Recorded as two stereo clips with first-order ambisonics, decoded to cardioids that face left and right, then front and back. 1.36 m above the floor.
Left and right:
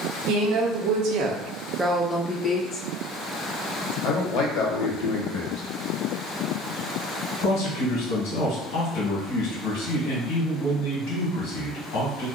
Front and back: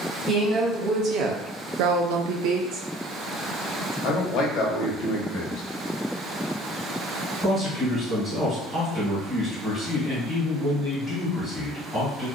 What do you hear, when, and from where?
0.3 s a woman speaking: 110° right, 1.0 m; by 2.9 s 140° left, 0.7 m
4.0 s a man speaking: 50° left, 0.9 m
7.4 s a man speaking: 95° left, 1.6 m